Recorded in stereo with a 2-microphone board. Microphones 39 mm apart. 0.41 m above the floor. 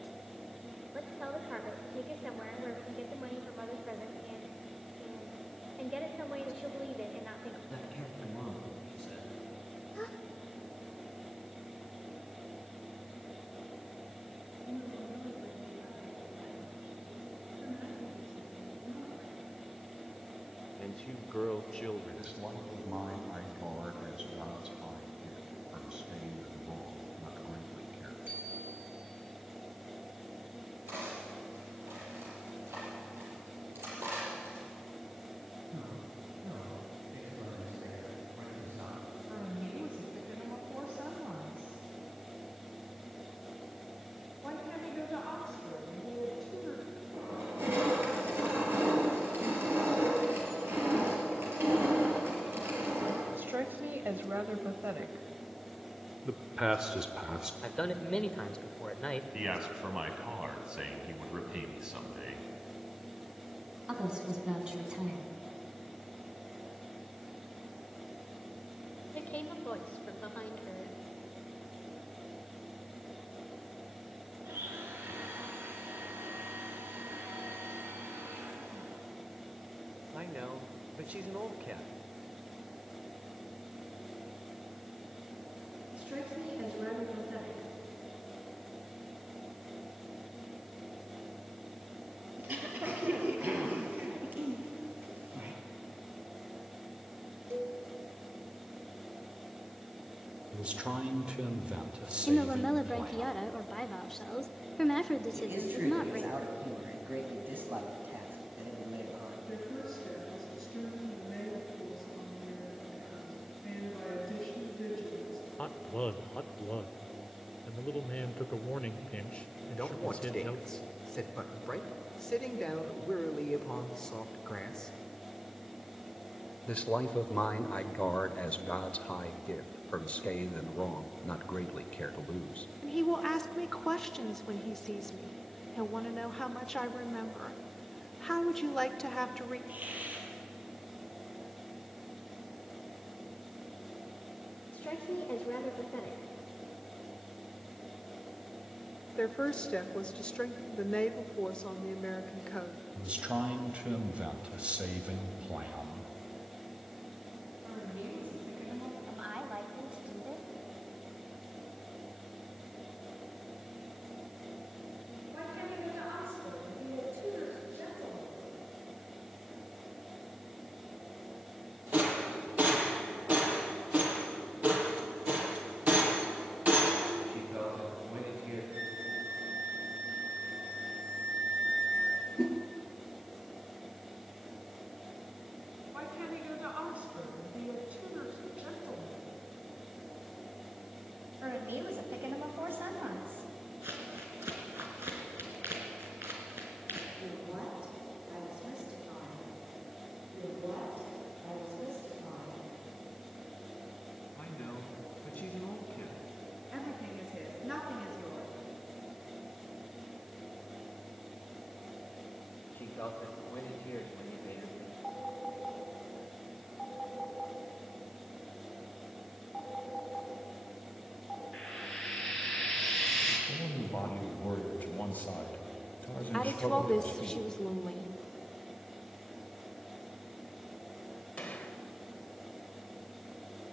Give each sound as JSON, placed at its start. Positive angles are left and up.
{"t": 0.9, "sound": "a woman speaking", "side_deg": -10, "distance_m": 1.2}
{"t": 7.7, "sound": "a man speaking", "side_deg": 5, "distance_m": 4.5}
{"t": 9.9, "sound": "a gasp", "side_deg": 20, "distance_m": 1.3}
{"t": 14.7, "sound": "a woman speaking", "side_deg": -35, "distance_m": 7.0}
{"t": 20.8, "sound": "a man speaking", "side_deg": 20, "distance_m": 1.1}
{"t": 22.1, "sound": "a man speaking", "side_deg": -15, "distance_m": 3.0}
{"t": 28.3, "sound": "a bicycle bell", "side_deg": -50, "distance_m": 7.0}
{"t": 30.9, "sound": "cutlery clinking", "side_deg": -85, "distance_m": 7.5}
{"t": 35.7, "sound": "a man speaking", "side_deg": -65, "distance_m": 4.0}
{"t": 39.3, "sound": "a woman speaking", "side_deg": -30, "distance_m": 3.0}
{"t": 44.4, "sound": "a woman speaking", "side_deg": 5, "distance_m": 2.5}
{"t": 47.1, "sound": "crushing", "side_deg": -70, "distance_m": 5.0}
{"t": 53.3, "sound": "a woman speaking", "side_deg": -60, "distance_m": 1.6}
{"t": 56.2, "sound": "a man speaking", "side_deg": -15, "distance_m": 0.9}
{"t": 57.6, "sound": "a man speaking", "side_deg": 20, "distance_m": 1.3}
{"t": 59.3, "sound": "a man speaking", "side_deg": -20, "distance_m": 2.5}
{"t": 63.9, "sound": "a woman speaking", "side_deg": -20, "distance_m": 3.5}
{"t": 69.1, "sound": "a woman speaking", "side_deg": 45, "distance_m": 1.9}
{"t": 74.4, "sound": "a blender", "side_deg": -70, "distance_m": 2.5}
{"t": 80.1, "sound": "a man speaking", "side_deg": -35, "distance_m": 1.3}
{"t": 85.9, "sound": "a woman speaking", "side_deg": -35, "distance_m": 6.5}
{"t": 92.4, "sound": "throat clearing", "side_deg": -50, "distance_m": 3.0}
{"t": 97.5, "sound": "a cowbell", "side_deg": -80, "distance_m": 3.5}
{"t": 100.5, "sound": "a man speaking", "side_deg": -25, "distance_m": 1.6}
{"t": 102.3, "sound": "a woman speaking", "side_deg": 10, "distance_m": 0.8}
{"t": 105.3, "sound": "a man speaking", "side_deg": -60, "distance_m": 4.0}
{"t": 109.5, "sound": "a woman speaking", "side_deg": 5, "distance_m": 7.5}
{"t": 115.6, "sound": "a man speaking", "side_deg": 30, "distance_m": 1.0}
{"t": 119.8, "sound": "a man speaking", "side_deg": 15, "distance_m": 1.5}
{"t": 126.7, "sound": "a man speaking", "side_deg": 35, "distance_m": 1.2}
{"t": 132.8, "sound": "a woman speaking", "side_deg": 10, "distance_m": 1.0}
{"t": 139.7, "sound": "a hiss", "side_deg": -45, "distance_m": 3.5}
{"t": 144.7, "sound": "a woman speaking", "side_deg": 40, "distance_m": 1.5}
{"t": 149.2, "sound": "a woman speaking", "side_deg": 25, "distance_m": 1.0}
{"t": 152.9, "sound": "a man speaking", "side_deg": -30, "distance_m": 2.0}
{"t": 157.6, "sound": "a woman speaking", "side_deg": -50, "distance_m": 4.0}
{"t": 159.1, "sound": "a woman speaking", "side_deg": -30, "distance_m": 3.0}
{"t": 165.3, "sound": "a woman speaking", "side_deg": -70, "distance_m": 8.0}
{"t": 171.9, "sound": "a rattle", "side_deg": -45, "distance_m": 4.0}
{"t": 177.3, "sound": "a man speaking", "side_deg": -60, "distance_m": 7.5}
{"t": 178.7, "sound": "a flute", "side_deg": -40, "distance_m": 6.5}
{"t": 182.4, "sound": "a whoosh", "side_deg": -20, "distance_m": 2.5}
{"t": 185.9, "sound": "a woman speaking", "side_deg": -35, "distance_m": 4.0}
{"t": 191.4, "sound": "a woman speaking", "side_deg": -65, "distance_m": 3.0}
{"t": 193.8, "sound": "crumpling", "side_deg": -80, "distance_m": 4.0}
{"t": 197.2, "sound": "a woman speaking", "side_deg": -35, "distance_m": 7.5}
{"t": 200.3, "sound": "a woman speaking", "side_deg": -60, "distance_m": 8.5}
{"t": 204.3, "sound": "a man speaking", "side_deg": 40, "distance_m": 4.5}
{"t": 206.7, "sound": "a woman speaking", "side_deg": -25, "distance_m": 4.0}
{"t": 212.7, "sound": "a man speaking", "side_deg": 50, "distance_m": 2.0}
{"t": 215.0, "sound": "a phone ringing", "side_deg": 5, "distance_m": 2.5}
{"t": 221.5, "sound": "frying", "side_deg": 10, "distance_m": 7.0}
{"t": 223.5, "sound": "a man speaking", "side_deg": 45, "distance_m": 3.0}
{"t": 226.3, "sound": "a woman speaking", "side_deg": 20, "distance_m": 1.2}
{"t": 231.4, "sound": "a gunshot", "side_deg": 40, "distance_m": 2.0}